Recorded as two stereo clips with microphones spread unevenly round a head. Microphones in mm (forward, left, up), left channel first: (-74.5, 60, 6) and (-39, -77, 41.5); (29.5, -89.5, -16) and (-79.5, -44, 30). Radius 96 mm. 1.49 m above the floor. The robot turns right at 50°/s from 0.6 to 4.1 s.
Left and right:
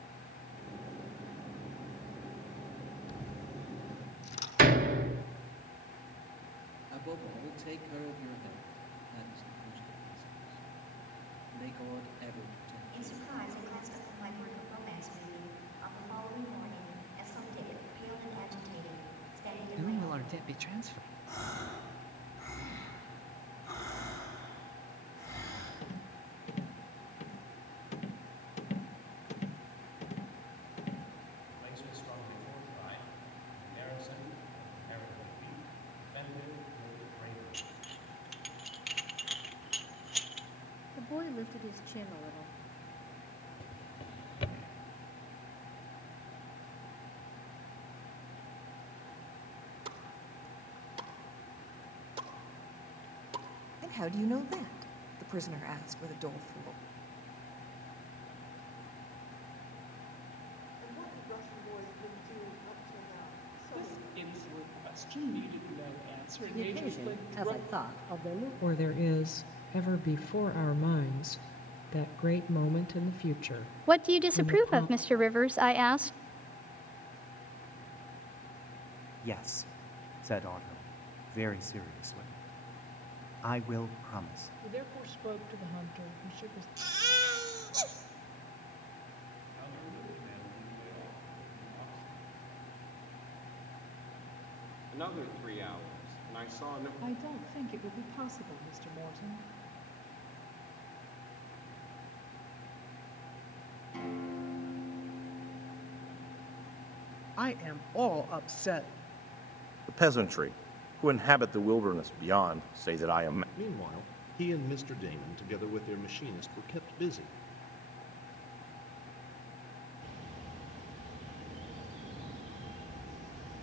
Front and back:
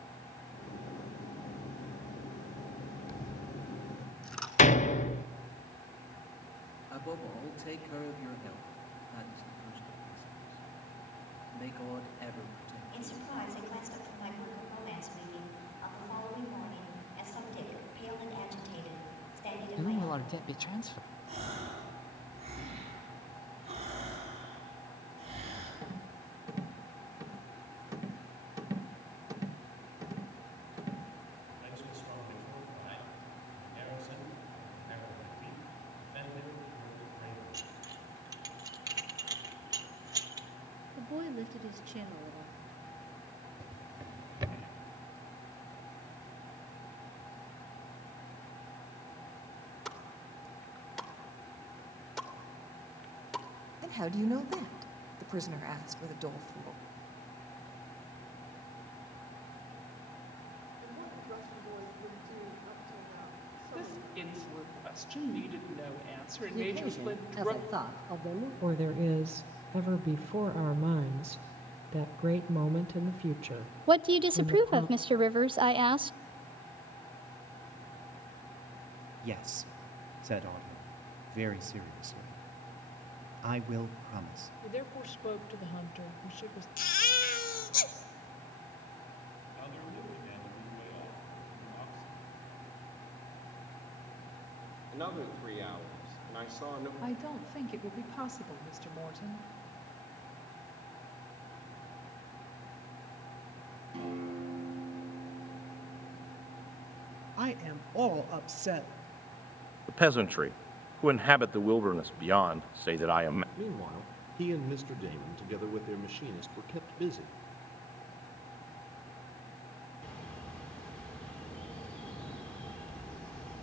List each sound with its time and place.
3.1 s a dropped coin: 55° left, 1.5 m; by 4.5 s 105° left, 1.5 m
4.6 s a door slam: 55° right, 0.5 m
6.9 s a man speaking: 95° right, 3 m
12.9 s a woman speaking: 60° right, 10 m
19.8 s a man speaking: 60° right, 0.5 m
21.3 s a gasp: 175° left, 9 m
25.8 s a rattle: 140° left, 0.7 m
31.5 s a man speaking: 165° left, 8 m
37.5 s dishes clattering: 160° right, 1.2 m
41.0 s a woman speaking: 175° left, 1.2 m
43.6 s a drawer: 160° left, 1.7 m
49.9 s a pop: 120° right, 3 m
53.8 s a woman speaking: 145° right, 1.2 m
60.8 s a woman speaking: 140° left, 6.5 m
63.8 s a woman speaking: 120° right, 4.5 m
66.5 s a man speaking: 150° right, 1.4 m
68.6 s a woman speaking: 130° left, 0.8 m
73.9 s a woman speaking: 155° right, 0.5 m
79.2 s a man speaking: 175° left, 0.9 m
84.6 s a woman speaking: 25° right, 1.1 m
86.8 s a baby crying: 15° right, 0.8 m
89.5 s a man speaking: 45° right, 7 m
94.9 s a man speaking: 150° right, 4 m
97.0 s a woman speaking: 115° right, 3 m
103.9 s a guitar: 170° right, 9.5 m
107.4 s a woman speaking: 175° right, 0.9 m
109.9 s a man speaking: 140° right, 0.6 m
113.5 s a man speaking: 140° left, 0.9 m
120.0 s a bird: 105° right, 4 m